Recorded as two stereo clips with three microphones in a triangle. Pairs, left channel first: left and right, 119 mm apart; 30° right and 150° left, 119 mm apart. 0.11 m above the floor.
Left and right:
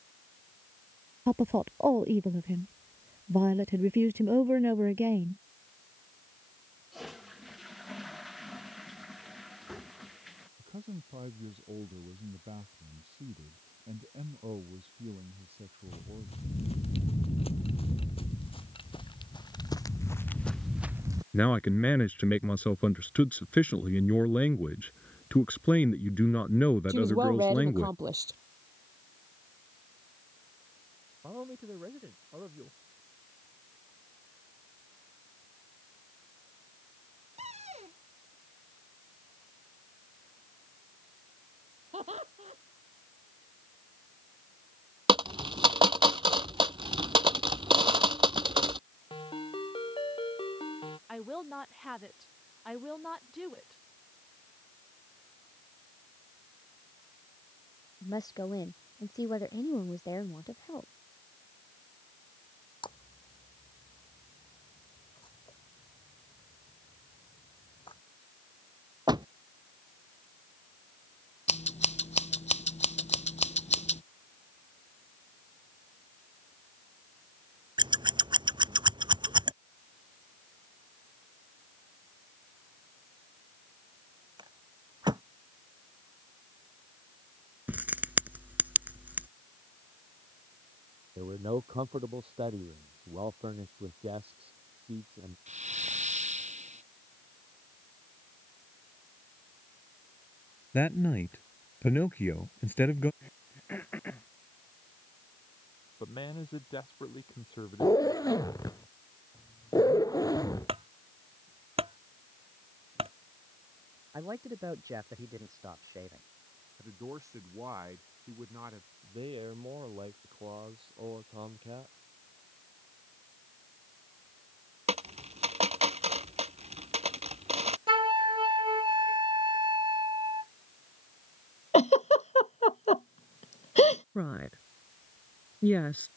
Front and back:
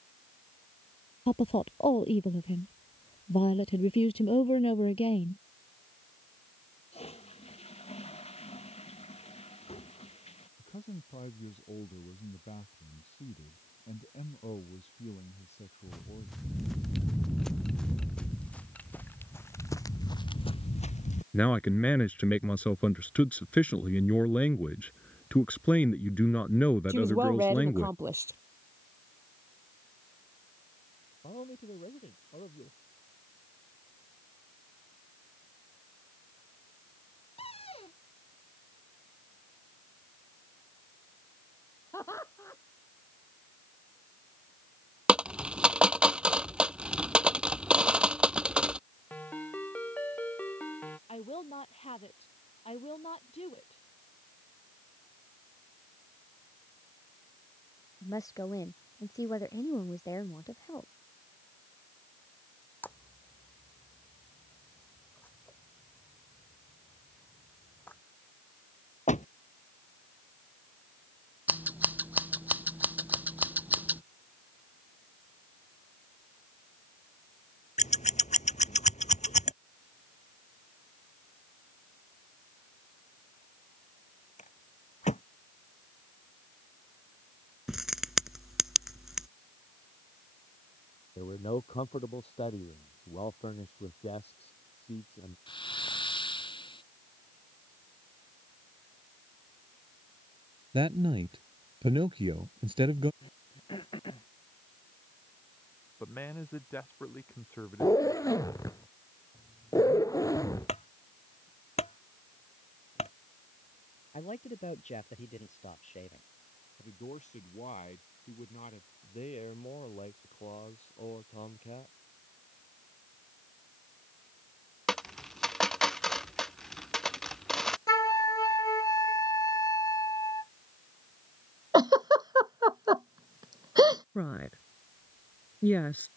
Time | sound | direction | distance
1.3 | a woman speaking | 25° right | ?
6.9 | a toilet flushing | straight ahead | ?
10.6 | a man speaking | 55° right | ?
15.9 | footsteps | 60° left | ?
21.3 | a man speaking | 30° left | ?
26.9 | a woman speaking | 145° right | ?
31.2 | a man speaking | 15° right | ?
37.4 | a cupboard door | 65° right | ?
41.9 | laughter | 95° right | ?
45.1 | a dropped coin | 130° right | ?
49.1 | a ringtone | 45° left | ?
51.1 | a woman speaking | straight ahead | ?
58.0 | a woman speaking | 30° left | ?
62.8 | a splash | 45° left | ?
69.1 | a door slam | 35° right | ?
71.5 | scissors | 75° left | ?
77.8 | scissors | 40° right | ?
84.4 | a rattle | 35° right | ?
87.7 | a crack | 130° right | ?
91.2 | a man speaking | 60° right | ?
95.5 | a hiss | 75° right | ?
100.7 | a man speaking | 160° left | ?
103.2 | throat clearing | 15° left | ?
106.0 | a man speaking | 40° left | ?
107.8 | a zipper | 30° left | ?
110.7 | a clunk | 55° right | ?
114.1 | a man speaking | 30° right | ?
116.8 | a man speaking | 25° right | ?
119.0 | a man speaking | 50° right | ?
124.9 | a dropped coin | 115° right | ?
127.9 | a flute | 75° right | ?
131.7 | a giggle | 95° left | ?
134.2 | a woman speaking | 30° left | ?